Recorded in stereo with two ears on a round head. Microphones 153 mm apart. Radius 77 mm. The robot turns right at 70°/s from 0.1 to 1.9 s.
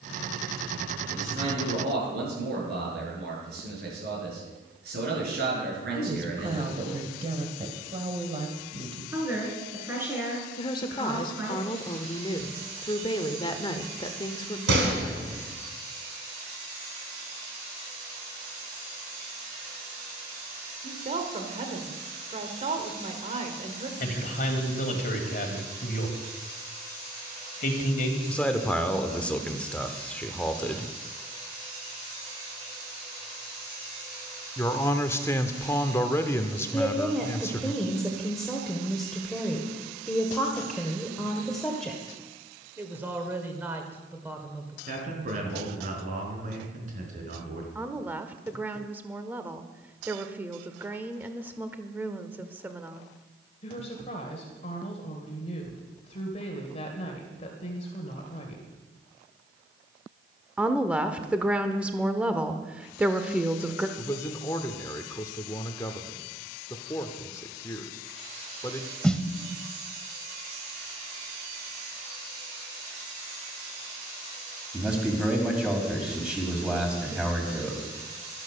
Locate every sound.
1.1 s a man speaking: 165° right, 7 m; by 6.9 s 110° right, 7 m
5.9 s a woman speaking: 35° right (ahead or behind), 1.6 m
9.1 s a woman speaking: 15° right (ahead or behind), 5 m
10.6 s a woman speaking: 30° left (ahead or behind), 0.8 m
14.7 s a door slam: 75° right (ahead or behind), 2.5 m
20.8 s a woman speaking: 40° right (ahead or behind), 1.7 m
24.0 s a man speaking: 55° left (ahead or behind), 2 m
28.3 s a man speaking: 10° left (ahead or behind), 1.0 m
34.6 s a man speaking: 15° left (ahead or behind), 0.7 m
36.7 s a woman speaking: 5° left (ahead or behind), 1.4 m
42.8 s a man speaking: 15° right (ahead or behind), 1.9 m
44.9 s a man speaking: 50° right (ahead or behind), 4.5 m
47.8 s a woman speaking: 10° right (ahead or behind), 1.0 m
53.6 s a woman speaking: 40° left (ahead or behind), 2 m
60.6 s a woman speaking: 5° right (ahead or behind), 0.8 m
64.0 s a man speaking: 20° left (ahead or behind), 0.8 m
69.0 s a snare drum: 5° left (ahead or behind), 0.6 m
74.7 s a man speaking: 5° right (ahead or behind), 3 m